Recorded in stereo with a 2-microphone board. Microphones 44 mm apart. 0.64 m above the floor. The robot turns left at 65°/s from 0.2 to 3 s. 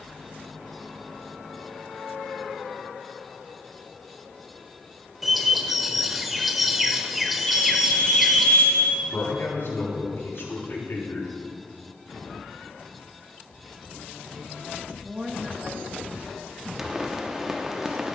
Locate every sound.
5.2 s a bird: 5° right (ahead or behind), 0.7 m
7.5 s a bell: 30° left (ahead or behind), 3.5 m
9.1 s a man speaking: 80° left, 3.5 m
15.0 s a woman speaking: 20° right (ahead or behind), 1.1 m
16.8 s a pop: 10° right (ahead or behind), 0.9 m